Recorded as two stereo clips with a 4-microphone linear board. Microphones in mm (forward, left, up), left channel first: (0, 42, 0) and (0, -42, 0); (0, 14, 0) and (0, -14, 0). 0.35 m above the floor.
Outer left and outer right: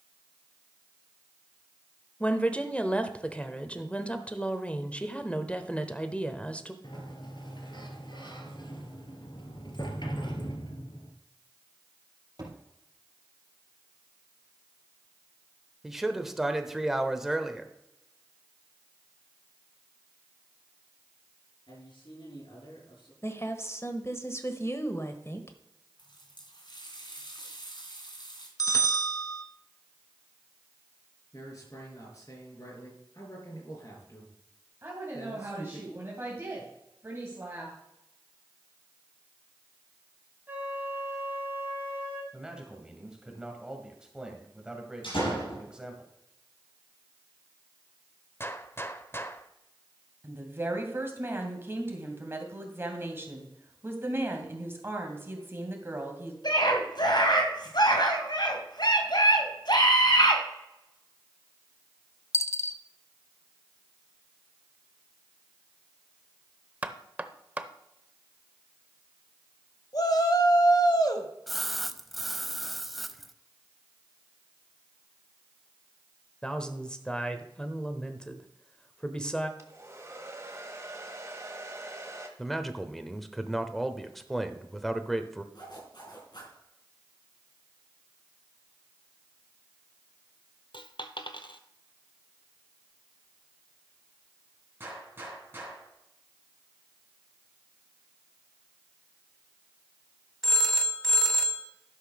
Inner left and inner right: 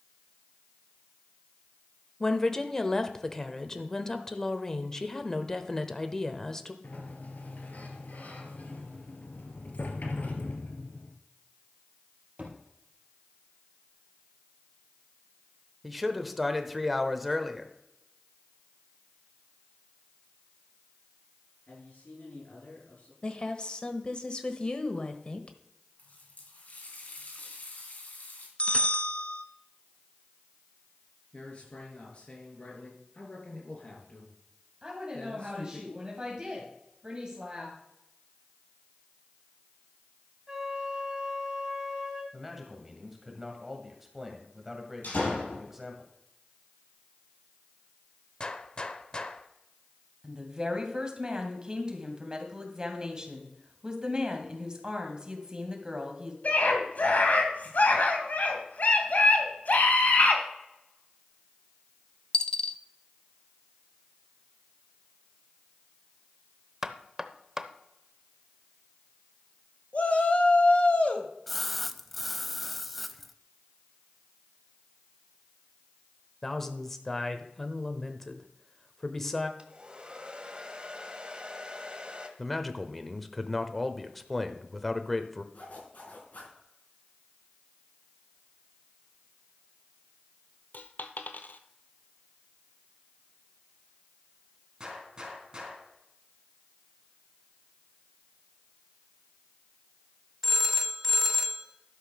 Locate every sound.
2.2 s a woman speaking: 15° left (ahead or behind), 1.0 m
6.8 s a sliding door: 65° left (ahead or behind), 1.8 m
12.4 s a thud: 50° right (ahead or behind), 3.5 m
15.8 s a man speaking: 5° right (ahead or behind), 1.0 m
21.7 s a man speaking: 70° left (ahead or behind), 6.5 m
23.2 s a woman speaking: 35° left (ahead or behind), 1.3 m
26.0 s a running tap: 65° left (ahead or behind), 2.5 m
28.6 s a bell: 50° left (ahead or behind), 1.1 m
31.3 s a man speaking: 40° left (ahead or behind), 5 m
34.8 s a woman speaking: 30° right (ahead or behind), 2.5 m
40.5 s a flute: 25° right (ahead or behind), 2 m
42.3 s a man speaking: 10° right (ahead or behind), 2 m
45.0 s a door slam: 85° left, 7 m
48.4 s a gunshot: 30° left (ahead or behind), 0.8 m
50.2 s a woman speaking: 30° right (ahead or behind), 2.5 m
56.4 s a scream: 60° left (ahead or behind), 2 m
62.3 s a dropped coin: 35° left (ahead or behind), 0.6 m
66.8 s knocking: 15° right (ahead or behind), 0.7 m
69.9 s a shout: 55° left (ahead or behind), 1.9 m
71.5 s a splash: centre (ahead or behind), 0.6 m
76.4 s a man speaking: 10° left (ahead or behind), 1.1 m
79.6 s a hair dryer: 35° right (ahead or behind), 1.6 m
82.4 s a man speaking: centre (ahead or behind), 1.0 m
85.5 s a zipper: 60° left (ahead or behind), 5 m
90.7 s a dropped coin: 70° left (ahead or behind), 0.9 m
94.8 s a gunshot: 30° right (ahead or behind), 3.5 m
100.4 s a phone ringing: 5° left (ahead or behind), 1.6 m